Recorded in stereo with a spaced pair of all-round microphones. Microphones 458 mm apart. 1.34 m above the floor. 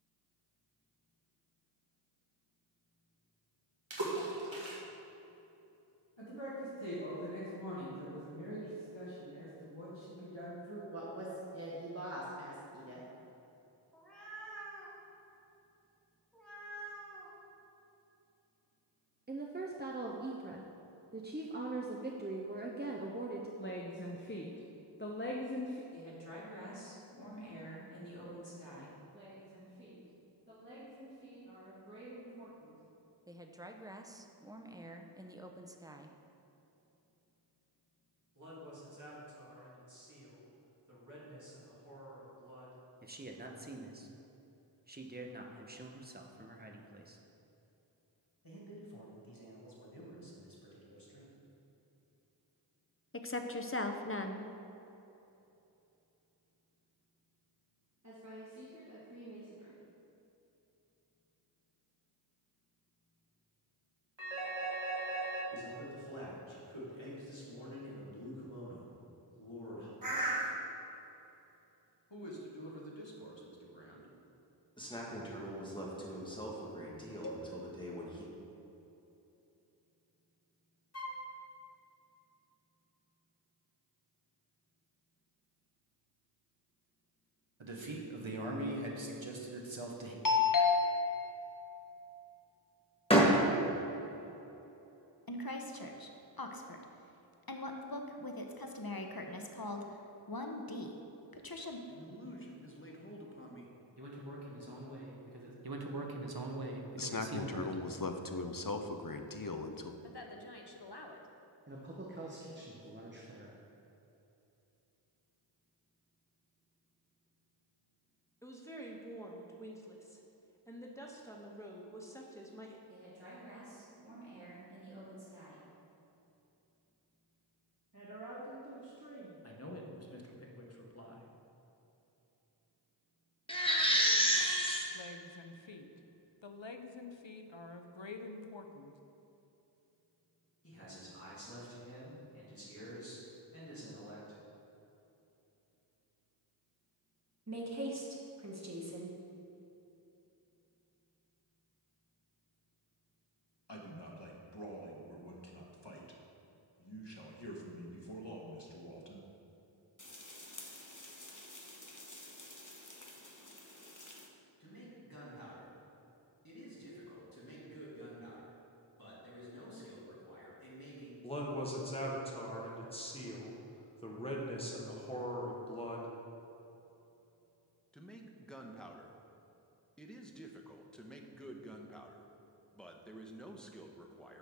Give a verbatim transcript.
At the breakfast table the next morning, there was a merry discussion as to what should be done first. "What was it he lost?" asked Edith. In the first battle of Ypres, the chief honors of victory were again awarded to legs and feet. The legs and feet. They had dry grass, warm air, and the open sky. Legs and feet. The legs and feet are of great importance. They had dry grass, warm air, and the open sky. Blood was its avatar and its seal, the redness and the horror of blood. If she had not seen this, she dared not have shown herself from her hiding place. They had been informed that these animals were numerous in this particular stream. Except yourself, none. As by a secret of Freemasonry. As I heard the flat, she cooked eggs this morning in a blue kimono. Lord help us. Who is to deliver the discourse, Mister Brand? The snapping turtle was left to himself a great deal until the day when he... A defeat of the army had suggested itself to him. In Christ Church, Oxford, and what the book with its customary curtness called one D. Patricia... An illusion has laid hold upon me. He went to work in his own way because it, he went to work in his own way. The snapping turtle was left to himself a great deal until... But that the giant should allow it. In a public house kitchen with a large fire. It was very warm and windless, and the dust on the road was such as might... They had dry grass, warm air, and the open sky. And are out into the stream. I know it, was Mister Pickwick's reply. Legs and feet. The legs and feet are of great importance. He has his eyes left to him, and his ears, and his intellect. Make haste, Prince Jason. I do not like brawling where one cannot fight. You shall hear from me before long, Mister Walton. To make gunpowder. It is difficult to make good gunpowder, but there is no skill required in making... Blood was its avatar and its seal, the redness and the horror of blood. To make gunpowder. It is difficult to make good gunpowder, but there is no skill required.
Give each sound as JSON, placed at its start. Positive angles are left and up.
{"t": 3.9, "sound": "a splash", "side_deg": -75, "distance_m": 1.8}
{"t": 6.2, "sound": "a man speaking", "side_deg": 75, "distance_m": 1.6}
{"t": 10.9, "sound": "a woman speaking", "side_deg": -30, "distance_m": 1.0}
{"t": 13.9, "sound": "a cat meowing", "side_deg": 0, "distance_m": 1.3}
{"t": 19.3, "sound": "a woman speaking", "side_deg": -20, "distance_m": 0.5}
{"t": 23.6, "sound": "a woman speaking", "side_deg": 25, "distance_m": 0.6}
{"t": 25.9, "sound": "a woman speaking", "side_deg": 60, "distance_m": 2.0}
{"t": 29.1, "sound": "a woman speaking", "side_deg": -25, "distance_m": 1.9}
{"t": 33.3, "sound": "a woman speaking", "side_deg": -10, "distance_m": 0.5}
{"t": 38.4, "sound": "a man speaking", "side_deg": -40, "distance_m": 2.5}
{"t": 43.0, "sound": "a man speaking", "side_deg": -20, "distance_m": 0.7}
{"t": 48.4, "sound": "a man speaking", "side_deg": 60, "distance_m": 2.0}
{"t": 53.1, "sound": "a woman speaking", "side_deg": 30, "distance_m": 0.5}
{"t": 58.0, "sound": "a woman speaking", "side_deg": -35, "distance_m": 1.5}
{"t": 64.2, "sound": "a phone ringing", "side_deg": -70, "distance_m": 2.5}
{"t": 65.5, "sound": "a man speaking", "side_deg": 75, "distance_m": 2.0}
{"t": 70.0, "sound": "a bird", "side_deg": -45, "distance_m": 1.7}
{"t": 72.1, "sound": "a man speaking", "side_deg": 65, "distance_m": 1.3}
{"t": 74.8, "sound": "a man speaking", "side_deg": 10, "distance_m": 1.5}
{"t": 77.2, "sound": "a cowbell", "side_deg": 45, "distance_m": 0.7}
{"t": 80.9, "sound": "a flute", "side_deg": 35, "distance_m": 0.7}
{"t": 87.6, "sound": "a man speaking", "side_deg": -75, "distance_m": 1.0}
{"t": 90.2, "sound": "a doorbell", "side_deg": 45, "distance_m": 0.7}
{"t": 93.1, "sound": "a door slam", "side_deg": 10, "distance_m": 1.4}
{"t": 95.3, "sound": "a woman speaking", "side_deg": 50, "distance_m": 0.7}
{"t": 101.9, "sound": "a man speaking", "side_deg": 25, "distance_m": 1.0}
{"t": 104.0, "sound": "a man speaking", "side_deg": -60, "distance_m": 1.6}
{"t": 105.6, "sound": "a man speaking", "side_deg": -55, "distance_m": 0.9}
{"t": 107.0, "sound": "a man speaking", "side_deg": 50, "distance_m": 0.5}
{"t": 110.0, "sound": "a woman speaking", "side_deg": 60, "distance_m": 0.8}
{"t": 111.7, "sound": "a man speaking", "side_deg": -25, "distance_m": 0.8}
{"t": 118.4, "sound": "a woman speaking", "side_deg": 5, "distance_m": 1.0}
{"t": 122.9, "sound": "a woman speaking", "side_deg": -60, "distance_m": 2.0}
{"t": 127.9, "sound": "a woman speaking", "side_deg": -45, "distance_m": 1.5}
{"t": 129.4, "sound": "a man speaking", "side_deg": 30, "distance_m": 1.0}
{"t": 133.5, "sound": "a baby crying", "side_deg": 10, "distance_m": 0.8}
{"t": 134.9, "sound": "a woman speaking", "side_deg": 70, "distance_m": 0.6}
{"t": 140.6, "sound": "a man speaking", "side_deg": 30, "distance_m": 2.0}
{"t": 147.5, "sound": "a woman speaking", "side_deg": -35, "distance_m": 1.3}
{"t": 153.7, "sound": "a man speaking", "side_deg": 60, "distance_m": 1.2}
{"t": 160.0, "sound": "frying", "side_deg": 40, "distance_m": 0.8}
{"t": 164.6, "sound": "a man speaking", "side_deg": 50, "distance_m": 2.0}
{"t": 171.2, "sound": "a man speaking", "side_deg": 10, "distance_m": 1.1}
{"t": 177.9, "sound": "a man speaking", "side_deg": 0, "distance_m": 0.7}